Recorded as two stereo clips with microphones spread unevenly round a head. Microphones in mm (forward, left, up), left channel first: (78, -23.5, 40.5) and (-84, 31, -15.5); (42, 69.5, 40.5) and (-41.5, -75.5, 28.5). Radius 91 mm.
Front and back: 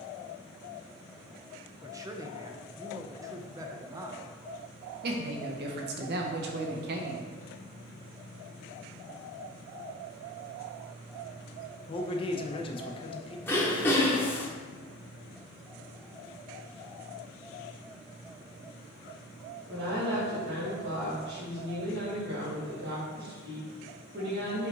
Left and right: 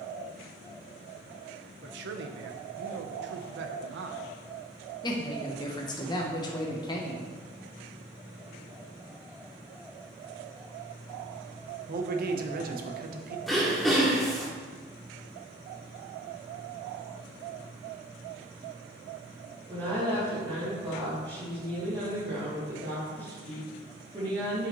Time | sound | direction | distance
1.8 | a man speaking | 130° right | 0.8 m
5.0 | a woman speaking | 130° left | 0.8 m
11.9 | a man speaking | 80° right | 0.8 m
13.5 | throat clearing | 20° right | 0.9 m
19.7 | a woman speaking | straight behind | 3 m